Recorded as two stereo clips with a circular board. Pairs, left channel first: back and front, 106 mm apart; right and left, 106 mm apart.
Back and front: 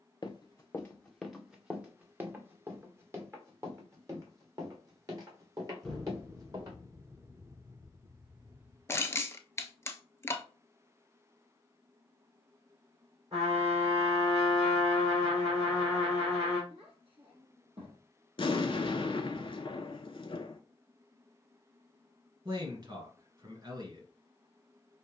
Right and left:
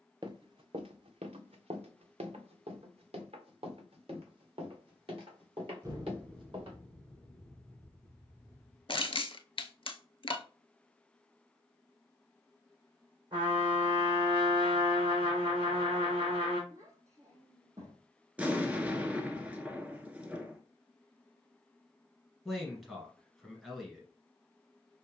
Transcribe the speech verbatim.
Plane Talk from Elliot.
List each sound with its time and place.
0.2 s running footsteps: 130° left, 0.7 m; by 6.8 s 50° left, 3.5 m
5.8 s an explosion: 95° left, 1.2 m
8.9 s crushing: 115° right, 0.5 m
13.3 s a trumpet: 50° left, 3 m
16.7 s a child speaking: 35° left, 2.5 m
18.4 s an explosion: 165° left, 0.6 m
22.4 s a man speaking: straight ahead, 1.6 m